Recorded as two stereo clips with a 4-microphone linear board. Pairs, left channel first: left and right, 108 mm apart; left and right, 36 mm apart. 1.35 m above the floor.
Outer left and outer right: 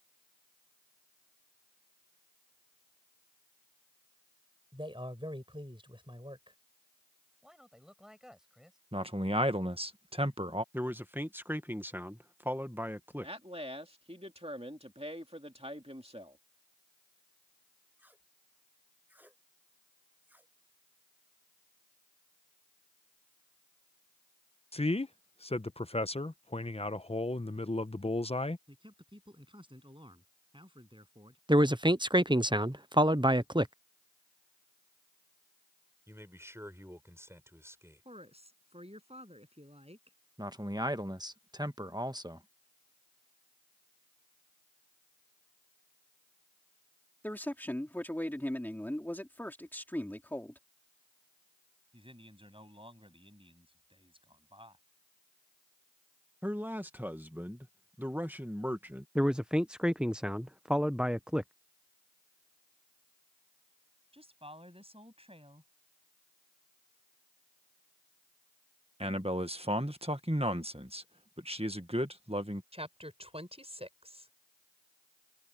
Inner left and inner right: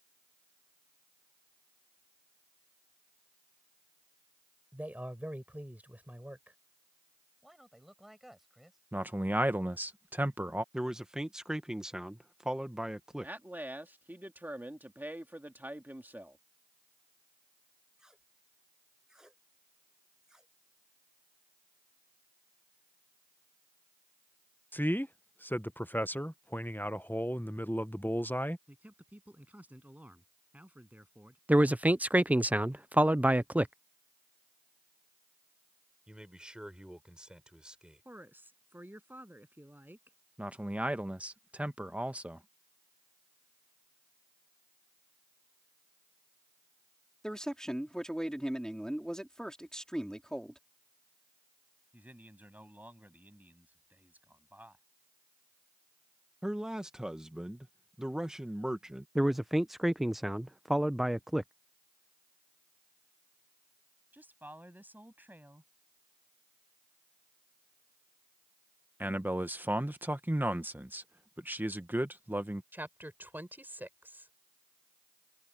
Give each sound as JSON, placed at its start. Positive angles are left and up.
{"t": 4.7, "sound": "a man speaking", "side_deg": -55}
{"t": 7.4, "sound": "a man speaking", "side_deg": -5}
{"t": 8.9, "sound": "a man speaking", "side_deg": -65}
{"t": 10.7, "sound": "a man speaking", "side_deg": -20}
{"t": 13.2, "sound": "a man speaking", "side_deg": -75}
{"t": 18.0, "sound": "tape being pulled", "side_deg": -15}
{"t": 24.7, "sound": "a man speaking", "side_deg": 75}
{"t": 28.7, "sound": "a man speaking", "side_deg": -55}
{"t": 31.5, "sound": "a man speaking", "side_deg": -50}
{"t": 36.1, "sound": "a man speaking", "side_deg": -25}
{"t": 38.0, "sound": "a woman speaking", "side_deg": -85}
{"t": 40.4, "sound": "a man speaking", "side_deg": -40}
{"t": 47.2, "sound": "a man speaking", "side_deg": 20}
{"t": 51.9, "sound": "a man speaking", "side_deg": -60}
{"t": 56.4, "sound": "a man speaking", "side_deg": -20}
{"t": 59.1, "sound": "a man speaking", "side_deg": -10}
{"t": 64.1, "sound": "a woman speaking", "side_deg": -70}
{"t": 69.0, "sound": "a man speaking", "side_deg": -75}
{"t": 72.7, "sound": "a woman speaking", "side_deg": -75}